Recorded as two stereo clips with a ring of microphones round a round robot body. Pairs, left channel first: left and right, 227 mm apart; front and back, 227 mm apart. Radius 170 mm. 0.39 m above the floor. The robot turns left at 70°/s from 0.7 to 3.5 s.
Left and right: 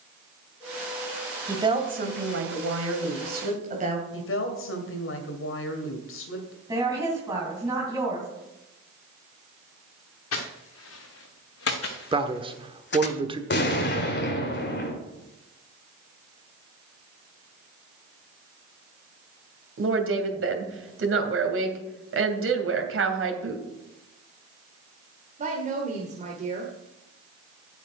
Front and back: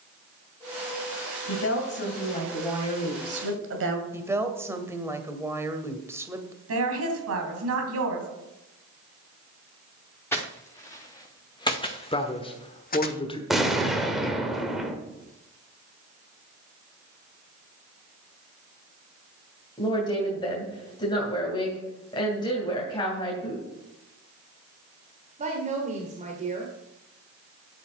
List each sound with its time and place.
1.5 s a woman speaking: 10° right, 2 m; by 4.0 s 150° right, 2 m
4.1 s a woman speaking: 100° left, 2 m
6.7 s a woman speaking: 165° right, 3 m
10.3 s footsteps: 80° left, 3 m; by 13.1 s 45° left, 1.3 m
12.1 s a man speaking: 45° right, 1.2 m
13.5 s an explosion: 90° left, 1.7 m
19.8 s a woman speaking: 75° right, 2.5 m
25.4 s a woman speaking: 135° right, 1.7 m